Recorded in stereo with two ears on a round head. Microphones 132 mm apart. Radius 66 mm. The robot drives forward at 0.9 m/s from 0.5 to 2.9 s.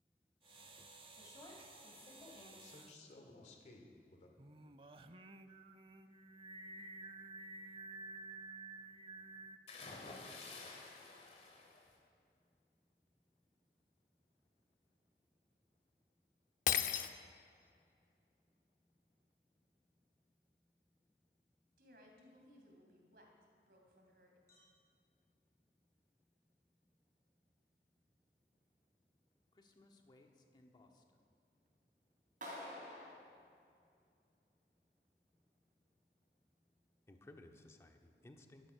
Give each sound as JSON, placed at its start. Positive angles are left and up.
{"t": 1.2, "sound": "a woman speaking", "side_deg": 20, "distance_m": 3.0}
{"t": 2.6, "sound": "a man speaking", "side_deg": 50, "distance_m": 2.0}
{"t": 4.4, "sound": "singing", "side_deg": -35, "distance_m": 0.5}
{"t": 9.7, "sound": "a splash", "side_deg": 40, "distance_m": 2.5}
{"t": 16.7, "sound": "breaking glass", "side_deg": 55, "distance_m": 0.6}
{"t": 21.8, "sound": "a woman speaking", "side_deg": -75, "distance_m": 3.0}
{"t": 24.5, "sound": "a clink", "side_deg": 20, "distance_m": 3.5}
{"t": 29.5, "sound": "a man speaking", "side_deg": 30, "distance_m": 1.2}
{"t": 32.4, "sound": "a clap", "side_deg": -60, "distance_m": 4.0}
{"t": 37.1, "sound": "a man speaking", "side_deg": 20, "distance_m": 1.0}